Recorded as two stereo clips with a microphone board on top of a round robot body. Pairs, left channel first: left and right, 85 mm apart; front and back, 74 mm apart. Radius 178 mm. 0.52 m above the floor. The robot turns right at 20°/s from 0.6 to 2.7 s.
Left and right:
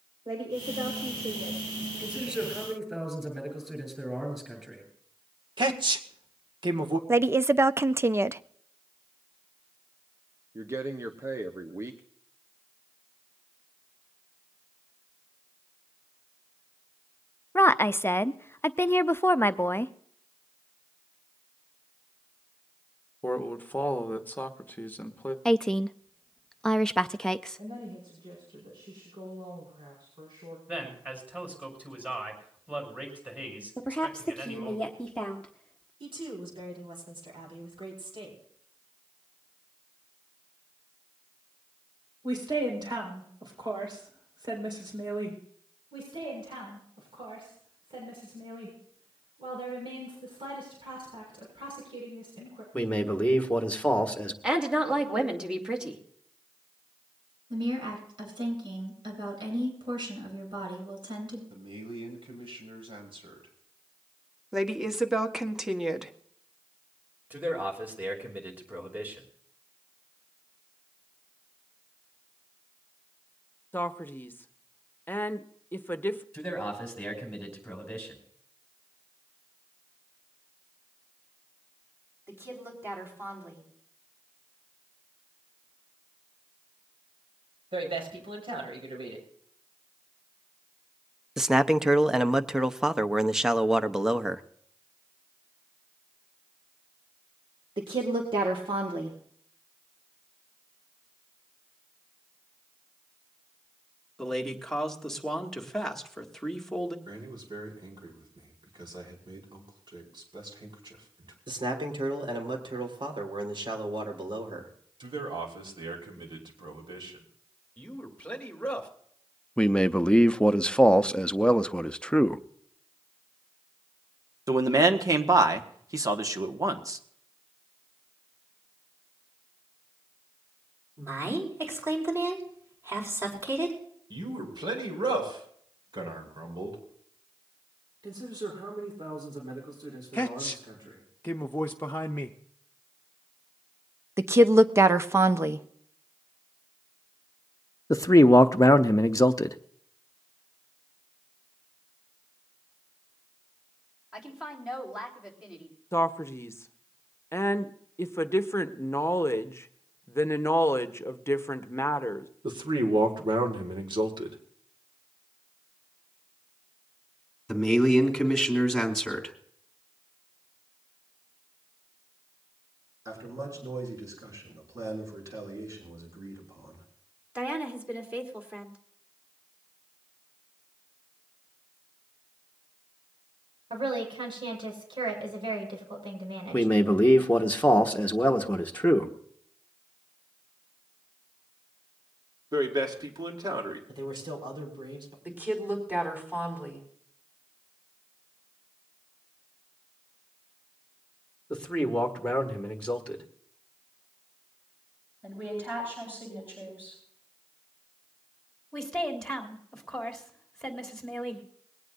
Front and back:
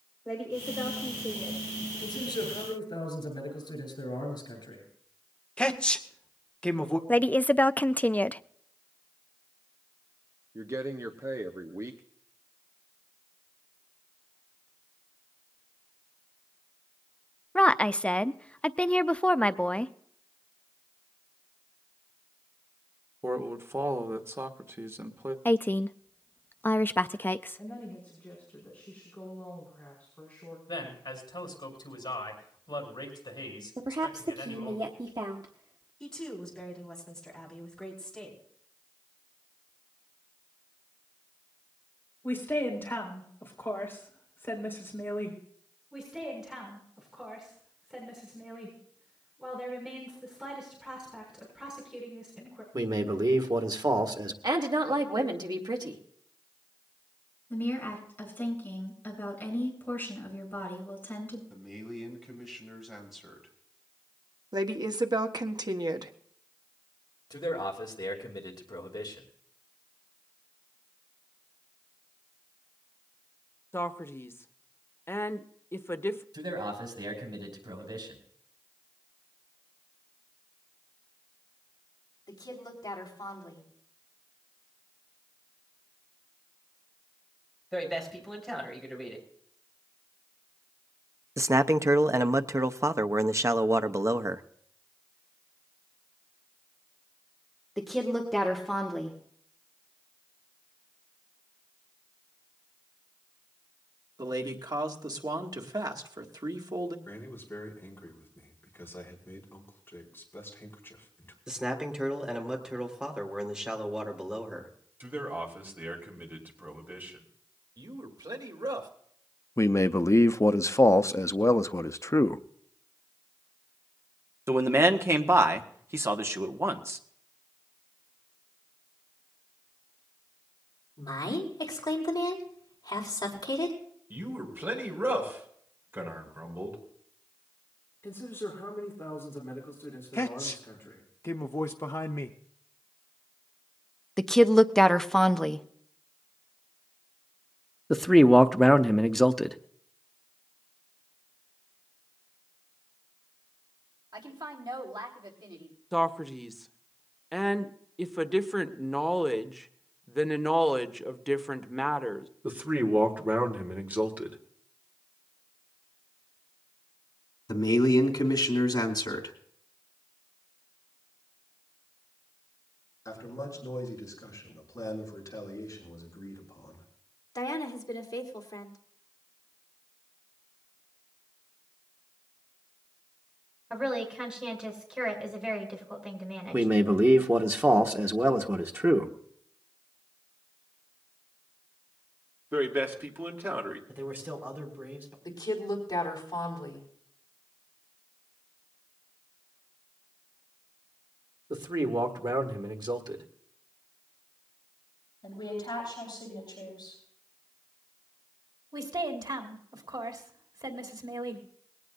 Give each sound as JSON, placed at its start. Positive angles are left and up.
{"t": 0.2, "sound": "a woman speaking", "azimuth_deg": -95, "distance_m": 4.0}
{"t": 2.0, "sound": "a man speaking", "azimuth_deg": -20, "distance_m": 8.5}
{"t": 5.6, "sound": "a man speaking", "azimuth_deg": -75, "distance_m": 1.9}
{"t": 7.1, "sound": "a woman speaking", "azimuth_deg": -55, "distance_m": 0.7}
{"t": 10.6, "sound": "a man speaking", "azimuth_deg": -140, "distance_m": 1.2}
{"t": 17.6, "sound": "a woman speaking", "azimuth_deg": 60, "distance_m": 0.7}
{"t": 23.2, "sound": "a man speaking", "azimuth_deg": 150, "distance_m": 1.4}
{"t": 25.4, "sound": "a woman speaking", "azimuth_deg": 15, "distance_m": 0.6}
{"t": 27.6, "sound": "a woman speaking", "azimuth_deg": -70, "distance_m": 5.5}
{"t": 30.7, "sound": "a man speaking", "azimuth_deg": -15, "distance_m": 6.0}
{"t": 33.8, "sound": "a woman speaking", "azimuth_deg": 165, "distance_m": 1.4}
{"t": 36.0, "sound": "a woman speaking", "azimuth_deg": -80, "distance_m": 4.5}
{"t": 42.2, "sound": "a woman speaking", "azimuth_deg": -60, "distance_m": 4.0}
{"t": 45.9, "sound": "a woman speaking", "azimuth_deg": -100, "distance_m": 6.5}
{"t": 52.7, "sound": "a man speaking", "azimuth_deg": 165, "distance_m": 1.8}
{"t": 54.4, "sound": "a woman speaking", "azimuth_deg": -170, "distance_m": 2.5}
{"t": 57.5, "sound": "a woman speaking", "azimuth_deg": -65, "distance_m": 8.0}
{"t": 61.5, "sound": "a man speaking", "azimuth_deg": -95, "distance_m": 6.5}
{"t": 64.5, "sound": "a woman speaking", "azimuth_deg": -175, "distance_m": 1.4}
{"t": 67.3, "sound": "a man speaking", "azimuth_deg": -20, "distance_m": 2.5}
{"t": 73.7, "sound": "a man speaking", "azimuth_deg": 35, "distance_m": 1.2}
{"t": 76.3, "sound": "a man speaking", "azimuth_deg": 170, "distance_m": 5.5}
{"t": 82.3, "sound": "a woman speaking", "azimuth_deg": -25, "distance_m": 4.0}
{"t": 87.7, "sound": "a man speaking", "azimuth_deg": -90, "distance_m": 6.5}
{"t": 91.4, "sound": "a man speaking", "azimuth_deg": -170, "distance_m": 1.0}
{"t": 97.8, "sound": "a woman speaking", "azimuth_deg": -90, "distance_m": 2.0}
{"t": 104.2, "sound": "a man speaking", "azimuth_deg": 175, "distance_m": 2.0}
{"t": 107.0, "sound": "a man speaking", "azimuth_deg": -60, "distance_m": 5.0}
{"t": 111.5, "sound": "a man speaking", "azimuth_deg": -100, "distance_m": 3.5}
{"t": 115.0, "sound": "a man speaking", "azimuth_deg": -115, "distance_m": 3.5}
{"t": 117.8, "sound": "a man speaking", "azimuth_deg": 165, "distance_m": 2.5}
{"t": 119.6, "sound": "a man speaking", "azimuth_deg": 15, "distance_m": 0.8}
{"t": 124.5, "sound": "a man speaking", "azimuth_deg": -130, "distance_m": 1.5}
{"t": 131.0, "sound": "a woman speaking", "azimuth_deg": -30, "distance_m": 5.0}
{"t": 134.1, "sound": "a man speaking", "azimuth_deg": -120, "distance_m": 5.5}
{"t": 138.0, "sound": "a man speaking", "azimuth_deg": -60, "distance_m": 4.5}
{"t": 140.1, "sound": "a man speaking", "azimuth_deg": 30, "distance_m": 0.9}
{"t": 144.2, "sound": "a woman speaking", "azimuth_deg": -80, "distance_m": 1.0}
{"t": 147.9, "sound": "a man speaking", "azimuth_deg": 85, "distance_m": 0.7}
{"t": 154.1, "sound": "a woman speaking", "azimuth_deg": -170, "distance_m": 3.5}
{"t": 155.9, "sound": "a man speaking", "azimuth_deg": 90, "distance_m": 1.1}
{"t": 162.4, "sound": "a man speaking", "azimuth_deg": -115, "distance_m": 2.0}
{"t": 167.5, "sound": "a man speaking", "azimuth_deg": 5, "distance_m": 3.0}
{"t": 173.1, "sound": "a man speaking", "azimuth_deg": -40, "distance_m": 6.0}
{"t": 177.3, "sound": "a woman speaking", "azimuth_deg": -15, "distance_m": 3.0}
{"t": 183.7, "sound": "a woman speaking", "azimuth_deg": -100, "distance_m": 6.0}
{"t": 186.5, "sound": "a man speaking", "azimuth_deg": 145, "distance_m": 1.3}
{"t": 192.5, "sound": "a man speaking", "azimuth_deg": -120, "distance_m": 2.5}
{"t": 193.9, "sound": "a man speaking", "azimuth_deg": -115, "distance_m": 5.0}
{"t": 195.2, "sound": "a woman speaking", "azimuth_deg": -25, "distance_m": 4.5}
{"t": 201.5, "sound": "a man speaking", "azimuth_deg": 165, "distance_m": 1.9}
{"t": 205.2, "sound": "a woman speaking", "azimuth_deg": -25, "distance_m": 9.0}
{"t": 208.7, "sound": "a woman speaking", "azimuth_deg": 170, "distance_m": 3.5}